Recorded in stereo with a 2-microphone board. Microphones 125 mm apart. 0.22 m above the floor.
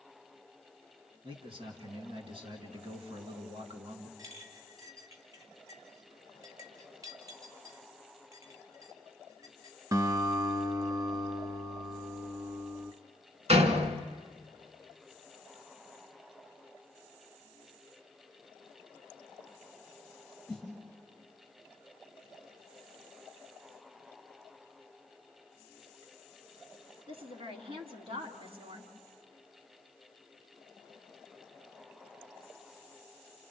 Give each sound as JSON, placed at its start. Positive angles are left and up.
{"t": 1.2, "sound": "a man speaking", "side_deg": -50, "distance_m": 2.5}
{"t": 4.2, "sound": "a clink", "side_deg": -30, "distance_m": 2.5}
{"t": 9.9, "sound": "a guitar", "side_deg": -30, "distance_m": 1.0}
{"t": 13.5, "sound": "a door slam", "side_deg": -60, "distance_m": 1.3}
{"t": 20.5, "sound": "a snare drum", "side_deg": 0, "distance_m": 8.0}
{"t": 27.1, "sound": "a woman speaking", "side_deg": -50, "distance_m": 2.5}